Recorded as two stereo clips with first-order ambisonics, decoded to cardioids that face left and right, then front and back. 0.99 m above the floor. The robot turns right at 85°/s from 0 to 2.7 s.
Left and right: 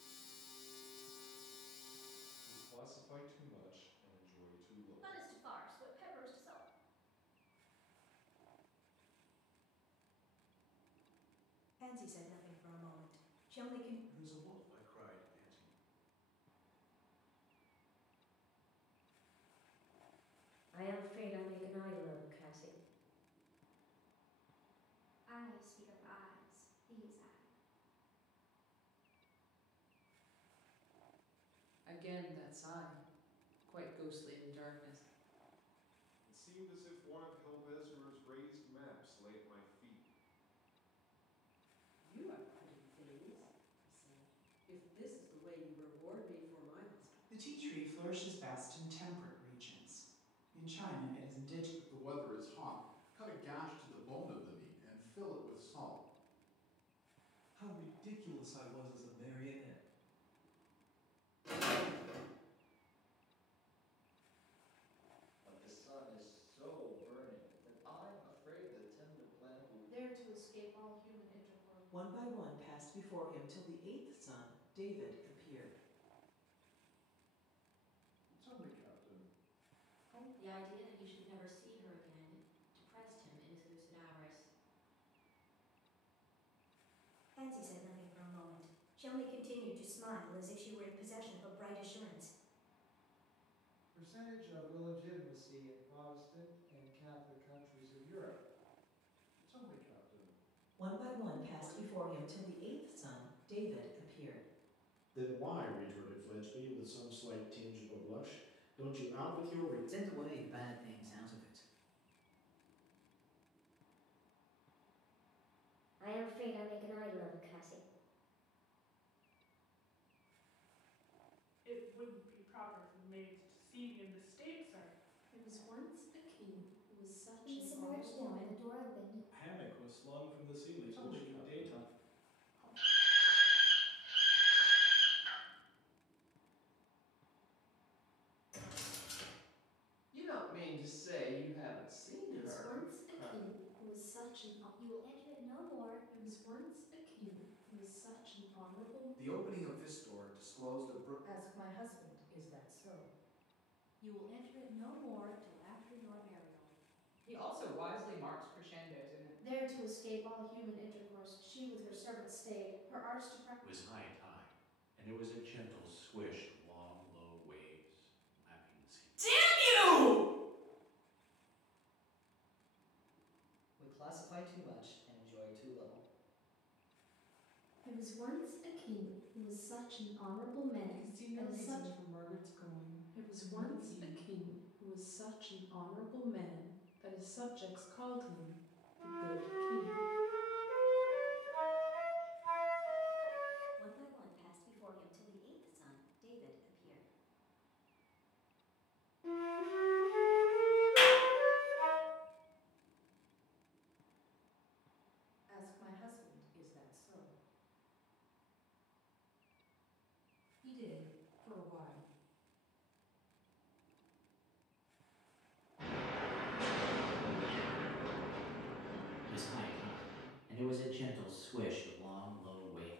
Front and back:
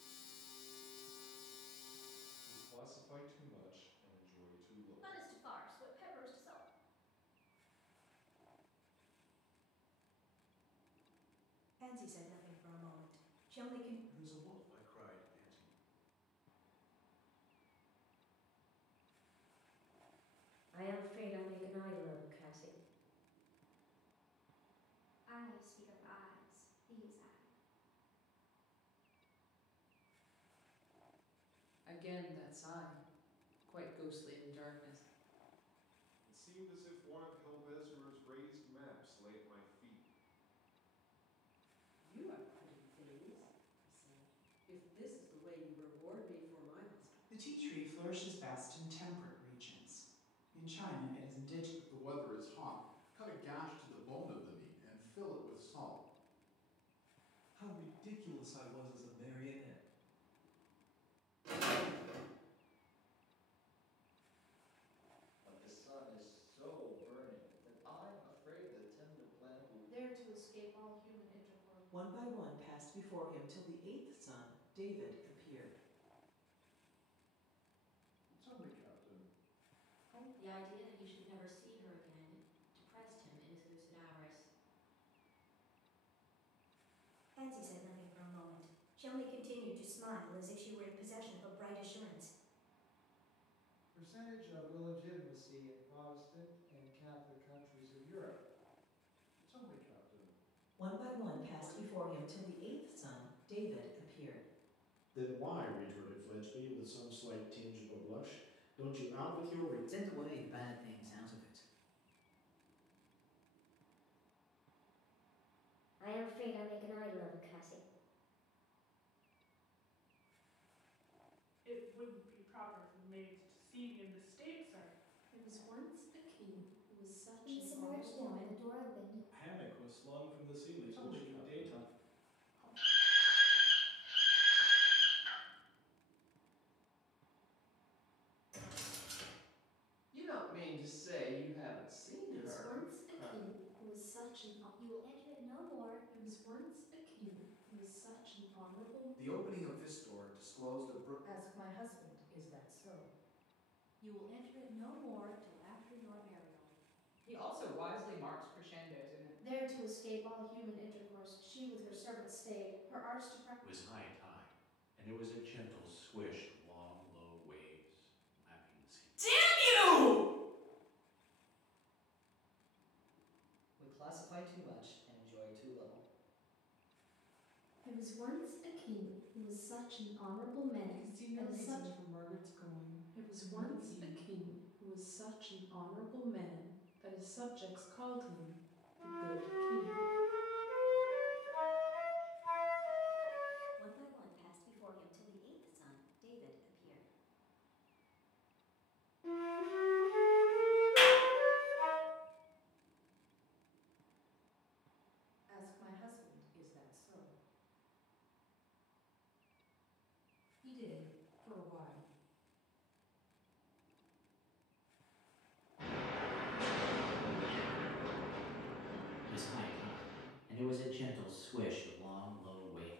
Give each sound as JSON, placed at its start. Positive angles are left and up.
{"t": 2.5, "sound": "a man speaking", "azimuth_deg": 45, "distance_m": 1.0}
{"t": 5.0, "sound": "a woman speaking", "azimuth_deg": -45, "distance_m": 0.7}
{"t": 11.8, "sound": "a woman speaking", "azimuth_deg": 120, "distance_m": 0.5}
{"t": 14.1, "sound": "a man speaking", "azimuth_deg": -60, "distance_m": 1.2}
{"t": 20.7, "sound": "a woman speaking", "azimuth_deg": 135, "distance_m": 0.7}
{"t": 25.3, "sound": "a woman speaking", "azimuth_deg": -5, "distance_m": 1.3}
{"t": 31.9, "sound": "a woman speaking", "azimuth_deg": -60, "distance_m": 0.6}
{"t": 36.3, "sound": "a man speaking", "azimuth_deg": 85, "distance_m": 0.7}
{"t": 42.0, "sound": "a woman speaking", "azimuth_deg": 20, "distance_m": 0.8}
{"t": 47.3, "sound": "a woman speaking", "azimuth_deg": -35, "distance_m": 1.2}
{"t": 51.8, "sound": "a man speaking", "azimuth_deg": 10, "distance_m": 0.7}
{"t": 57.5, "sound": "a man speaking", "azimuth_deg": -45, "distance_m": 1.4}
{"t": 61.5, "sound": "a rattle", "azimuth_deg": -170, "distance_m": 0.7}
{"t": 65.4, "sound": "a man speaking", "azimuth_deg": 20, "distance_m": 1.1}
{"t": 69.9, "sound": "a woman speaking", "azimuth_deg": -80, "distance_m": 1.4}
{"t": 71.9, "sound": "a woman speaking", "azimuth_deg": 150, "distance_m": 0.8}
{"t": 78.3, "sound": "a man speaking", "azimuth_deg": -60, "distance_m": 1.1}
{"t": 80.4, "sound": "a woman speaking", "azimuth_deg": -65, "distance_m": 1.3}
{"t": 87.4, "sound": "a woman speaking", "azimuth_deg": -165, "distance_m": 0.7}
{"t": 93.9, "sound": "a man speaking", "azimuth_deg": -55, "distance_m": 1.3}
{"t": 99.4, "sound": "a man speaking", "azimuth_deg": -65, "distance_m": 1.5}
{"t": 100.8, "sound": "a woman speaking", "azimuth_deg": -55, "distance_m": 1.3}
{"t": 105.2, "sound": "a man speaking", "azimuth_deg": 0, "distance_m": 0.8}
{"t": 109.9, "sound": "a man speaking", "azimuth_deg": -30, "distance_m": 0.6}
{"t": 116.0, "sound": "a woman speaking", "azimuth_deg": -40, "distance_m": 0.9}
{"t": 121.7, "sound": "a woman speaking", "azimuth_deg": 80, "distance_m": 0.8}
{"t": 125.3, "sound": "a woman speaking", "azimuth_deg": -155, "distance_m": 0.7}
{"t": 127.5, "sound": "a woman speaking", "azimuth_deg": 35, "distance_m": 0.6}
{"t": 129.3, "sound": "a man speaking", "azimuth_deg": 90, "distance_m": 0.8}
{"t": 130.8, "sound": "a man speaking", "azimuth_deg": -20, "distance_m": 1.2}
{"t": 132.8, "sound": "a scream", "azimuth_deg": -80, "distance_m": 1.4}
{"t": 138.5, "sound": "a drawer", "azimuth_deg": 125, "distance_m": 0.6}
{"t": 140.1, "sound": "a woman speaking", "azimuth_deg": 85, "distance_m": 0.8}
{"t": 142.3, "sound": "a woman speaking", "azimuth_deg": 80, "distance_m": 0.9}
{"t": 144.8, "sound": "a woman speaking", "azimuth_deg": 115, "distance_m": 0.5}
{"t": 146.1, "sound": "a woman speaking", "azimuth_deg": 150, "distance_m": 0.6}
{"t": 149.2, "sound": "a man speaking", "azimuth_deg": -35, "distance_m": 1.1}
{"t": 151.2, "sound": "a woman speaking", "azimuth_deg": -70, "distance_m": 1.3}
{"t": 154.0, "sound": "a woman speaking", "azimuth_deg": 70, "distance_m": 1.1}
{"t": 157.3, "sound": "a woman speaking", "azimuth_deg": -50, "distance_m": 1.4}
{"t": 159.4, "sound": "a woman speaking", "azimuth_deg": -85, "distance_m": 1.3}
{"t": 163.6, "sound": "a man speaking", "azimuth_deg": -85, "distance_m": 0.9}
{"t": 169.2, "sound": "a shout", "azimuth_deg": -55, "distance_m": 0.9}
{"t": 173.8, "sound": "a man speaking", "azimuth_deg": 145, "distance_m": 0.7}
{"t": 177.8, "sound": "a woman speaking", "azimuth_deg": -15, "distance_m": 1.5}
{"t": 180.9, "sound": "a woman speaking", "azimuth_deg": 80, "distance_m": 0.8}
{"t": 183.2, "sound": "a woman speaking", "azimuth_deg": 110, "distance_m": 0.5}
{"t": 189.0, "sound": "a flute", "azimuth_deg": -70, "distance_m": 1.1}
{"t": 193.8, "sound": "a woman speaking", "azimuth_deg": 15, "distance_m": 0.6}
{"t": 199.2, "sound": "a flute", "azimuth_deg": 25, "distance_m": 0.7}
{"t": 201.0, "sound": "a clap", "azimuth_deg": 55, "distance_m": 1.0}
{"t": 205.5, "sound": "a woman speaking", "azimuth_deg": -160, "distance_m": 0.6}
{"t": 210.6, "sound": "a woman speaking", "azimuth_deg": -80, "distance_m": 1.4}
{"t": 215.8, "sound": "an explosion", "azimuth_deg": -30, "distance_m": 0.8}
{"t": 219.3, "sound": "a man speaking", "azimuth_deg": -20, "distance_m": 1.7}